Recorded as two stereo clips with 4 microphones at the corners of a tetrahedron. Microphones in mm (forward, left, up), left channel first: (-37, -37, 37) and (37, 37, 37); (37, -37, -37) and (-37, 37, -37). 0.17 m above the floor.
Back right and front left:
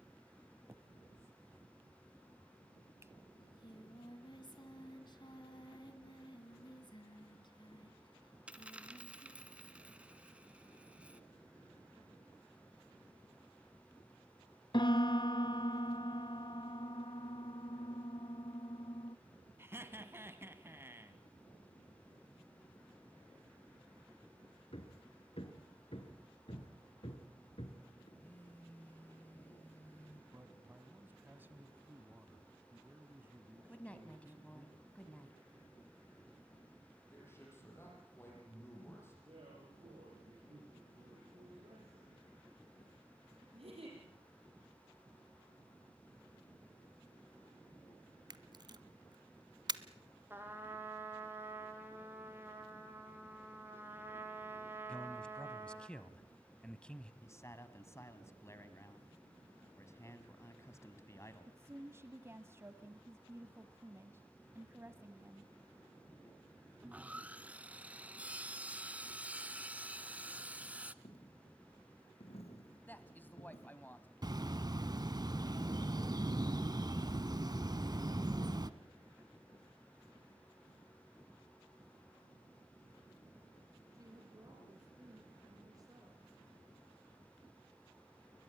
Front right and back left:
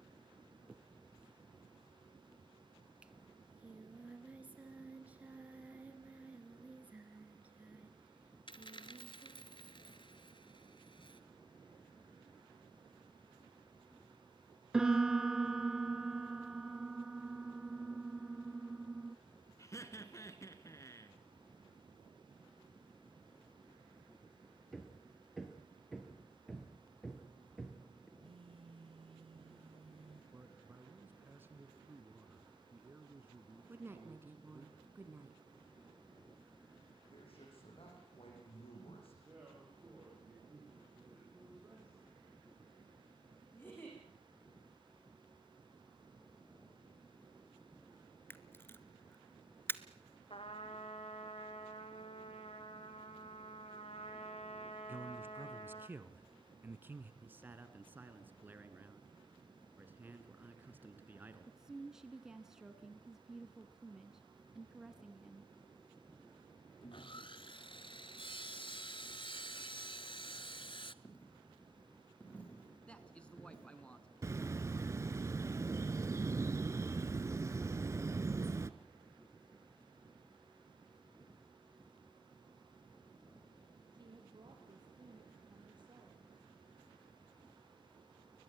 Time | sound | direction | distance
0.7 | a finger snap | 70° left | 0.8 m
3.4 | singing | 155° right | 2 m
8.5 | a dropped coin | 30° right | 1.1 m
14.7 | a piano | 145° right | 0.5 m
19.6 | laughter | 10° right | 1.3 m
24.7 | hammering | 135° right | 2.5 m
28.2 | a phone buzzing | 155° left | 2 m
30.3 | a man speaking | 90° left | 1.3 m
33.7 | a woman speaking | 165° left | 1.5 m
37.1 | a man speaking | 70° right | 8.5 m
39.2 | a man speaking | 65° left | 6.5 m
43.5 | a giggle | 25° left | 7 m
48.3 | a camera shutter | 15° left | 0.8 m
50.3 | a trumpet | 25° right | 2.5 m
54.9 | a man speaking | 160° left | 1.0 m
57.2 | a man speaking | 170° right | 1.8 m
61.5 | a woman speaking | 60° left | 1.0 m
66.8 | sawing | 30° right | 0.6 m
71.0 | a dropped coin | 120° right | 4.5 m
72.9 | a man speaking | 100° right | 1.3 m
74.2 | a bird | 85° left | 0.9 m
83.9 | a woman speaking | 95° left | 3 m